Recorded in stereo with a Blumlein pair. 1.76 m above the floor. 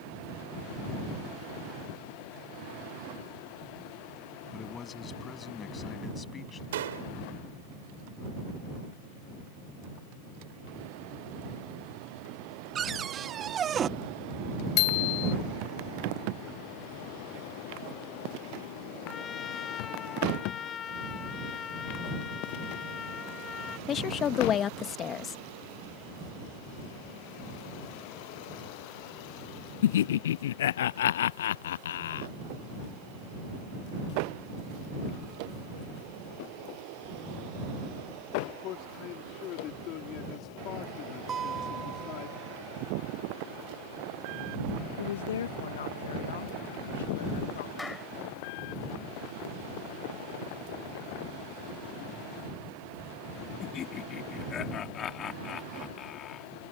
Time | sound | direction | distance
4.5 | a man speaking | 20° left | ?
6.7 | a door slam | 60° right | ?
12.8 | a cupboard door | 20° right | ?
14.8 | a bicycle bell | 45° left | ?
19.1 | a trumpet | 25° left | ?
23.9 | a woman speaking | 30° left | ?
29.8 | laughter | 60° left | ?
38.4 | a man speaking | 35° left | ?
41.3 | a guitar | 20° right | ?
45.0 | a woman speaking | 60° left | ?
47.8 | a clap | 10° left | ?
53.6 | laughter | 25° left | ?